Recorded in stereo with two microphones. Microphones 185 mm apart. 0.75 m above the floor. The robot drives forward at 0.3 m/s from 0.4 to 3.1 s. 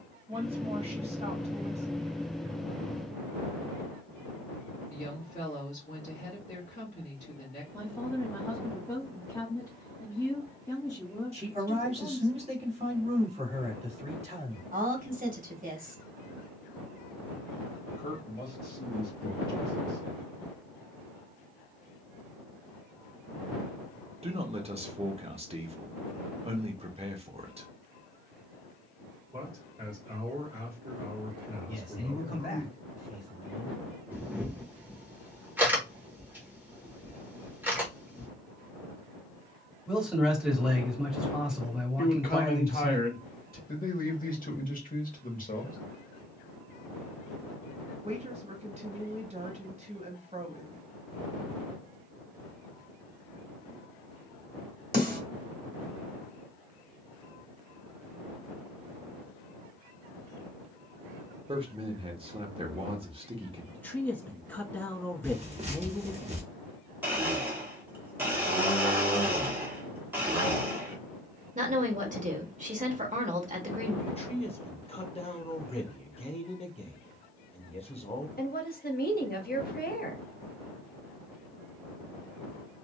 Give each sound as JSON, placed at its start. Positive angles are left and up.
{"t": 0.3, "sound": "a woman speaking", "side_deg": -30, "distance_m": 1.4}
{"t": 4.9, "sound": "a woman speaking", "side_deg": 40, "distance_m": 1.5}
{"t": 7.7, "sound": "a woman speaking", "side_deg": 20, "distance_m": 1.0}
{"t": 11.3, "sound": "a man speaking", "side_deg": -35, "distance_m": 1.8}
{"t": 14.7, "sound": "a woman speaking", "side_deg": -50, "distance_m": 1.2}
{"t": 18.0, "sound": "a man speaking", "side_deg": 50, "distance_m": 1.2}
{"t": 24.2, "sound": "a man speaking", "side_deg": -35, "distance_m": 0.8}
{"t": 29.3, "sound": "a man speaking", "side_deg": -20, "distance_m": 1.7}
{"t": 31.7, "sound": "a man speaking", "side_deg": 45, "distance_m": 2.0}
{"t": 34.1, "sound": "a camera shutter", "side_deg": -10, "distance_m": 1.1}
{"t": 39.9, "sound": "a man speaking", "side_deg": -5, "distance_m": 1.7}
{"t": 42.0, "sound": "a man speaking", "side_deg": 55, "distance_m": 1.6}
{"t": 43.7, "sound": "a man speaking", "side_deg": 50, "distance_m": 1.2}
{"t": 48.0, "sound": "a woman speaking", "side_deg": -35, "distance_m": 1.0}
{"t": 54.9, "sound": "a snare drum", "side_deg": 45, "distance_m": 1.9}
{"t": 61.5, "sound": "a man speaking", "side_deg": -30, "distance_m": 0.9}
{"t": 63.7, "sound": "a man speaking", "side_deg": 10, "distance_m": 1.1}
{"t": 65.2, "sound": "tearing paper", "side_deg": -35, "distance_m": 1.0}
{"t": 67.0, "sound": "a blender", "side_deg": -10, "distance_m": 1.4}
{"t": 71.5, "sound": "a woman speaking", "side_deg": -40, "distance_m": 1.0}
{"t": 74.1, "sound": "a man speaking", "side_deg": 35, "distance_m": 0.9}
{"t": 78.4, "sound": "a woman speaking", "side_deg": 55, "distance_m": 0.8}